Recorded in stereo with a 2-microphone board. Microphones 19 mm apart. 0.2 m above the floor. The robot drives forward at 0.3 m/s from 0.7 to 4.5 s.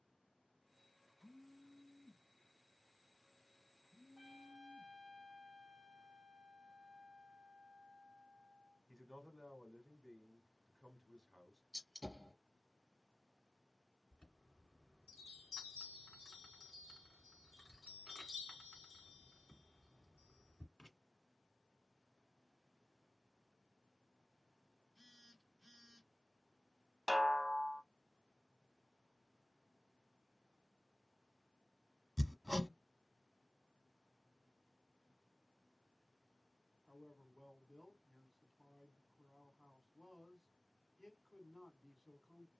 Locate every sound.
1.2 s a phone buzzing: 45° left (ahead or behind), 0.8 m; by 5.0 s 20° left (ahead or behind), 1.5 m
4.2 s a trumpet: 5° left (ahead or behind), 1.3 m
8.9 s a man speaking: 20° left (ahead or behind), 1.0 m
11.7 s a gunshot: 20° right (ahead or behind), 1.5 m
14.1 s a chime: 40° left (ahead or behind), 2 m
20.8 s writing: 45° left (ahead or behind), 1.9 m
24.9 s a phone buzzing: 15° left (ahead or behind), 2.0 m
27.1 s a snare drum: 5° right (ahead or behind), 0.9 m
32.2 s hammering: 10° right (ahead or behind), 0.9 m
36.9 s a man speaking: 35° left (ahead or behind), 1.2 m